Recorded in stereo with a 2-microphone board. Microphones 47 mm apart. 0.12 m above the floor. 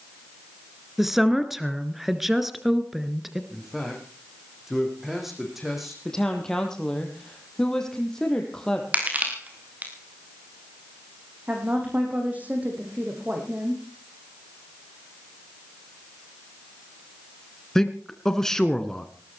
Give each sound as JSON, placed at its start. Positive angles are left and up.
{"t": 1.0, "sound": "a woman speaking", "side_deg": -5, "distance_m": 1.7}
{"t": 3.5, "sound": "a man speaking", "side_deg": -5, "distance_m": 6.0}
{"t": 6.0, "sound": "a woman speaking", "side_deg": 10, "distance_m": 4.0}
{"t": 8.9, "sound": "crushing", "side_deg": -35, "distance_m": 4.0}
{"t": 11.5, "sound": "a woman speaking", "side_deg": -35, "distance_m": 6.5}
{"t": 17.8, "sound": "a man speaking", "side_deg": 10, "distance_m": 1.5}